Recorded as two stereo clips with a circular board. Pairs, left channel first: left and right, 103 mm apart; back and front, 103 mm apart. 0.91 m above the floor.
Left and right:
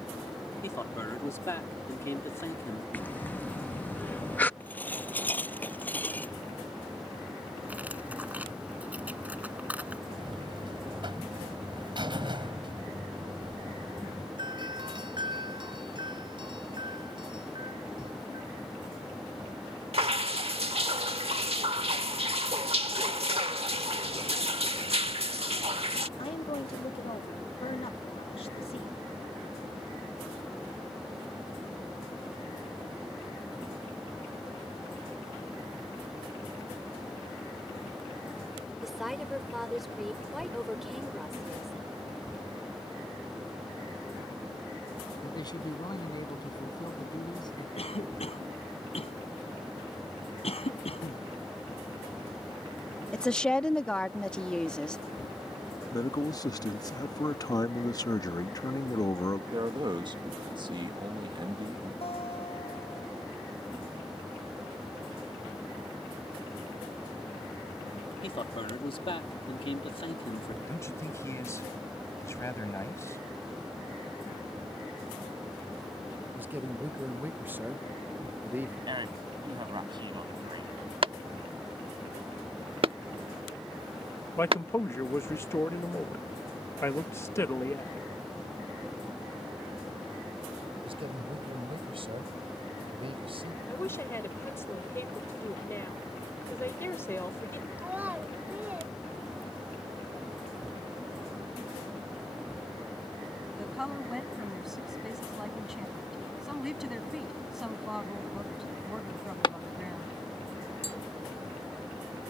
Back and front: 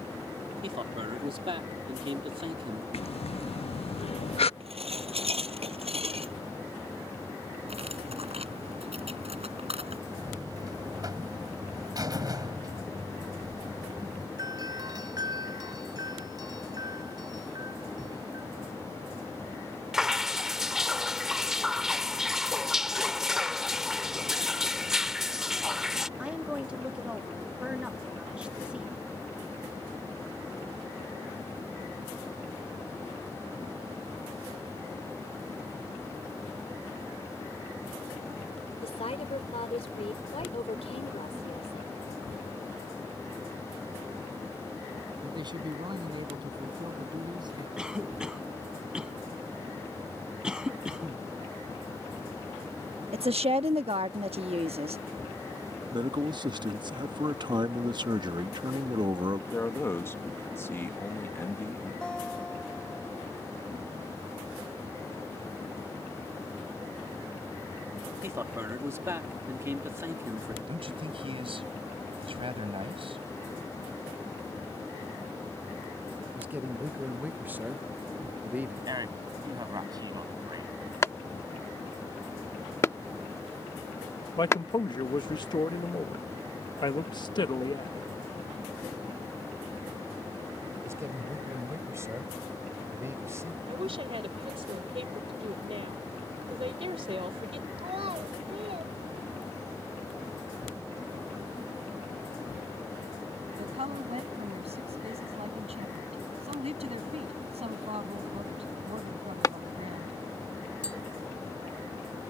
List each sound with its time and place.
0.6 s a man speaking: 30° left
2.9 s breathing: 165° left
4.6 s dishes clattering: 15° left
7.7 s cutlery clinking: 15° right
10.1 s a buzzer: 50° right
14.4 s a doorbell: 50° right
19.9 s dripping: 85° right
26.2 s a woman speaking: 80° left
38.8 s a woman speaking: straight behind
45.2 s a man speaking: 45° left
47.8 s a cough: 80° left
53.1 s a woman speaking: 10° left
55.9 s a man speaking: 40° left
59.5 s a man speaking: 120° right
62.0 s a guitar: 100° left
68.2 s a man speaking: 60° left
70.7 s a man speaking: 30° left
76.4 s a man speaking: 50° right
78.9 s a man speaking: 50° right
81.0 s a clap: 120° right
84.4 s a man speaking: 150° left
90.8 s a man speaking: 65° right
93.7 s a woman speaking: 25° left
97.8 s a child speaking: 15° right
103.6 s a woman speaking: 5° right
109.4 s a clap: 125° left
110.8 s tapping: 100° left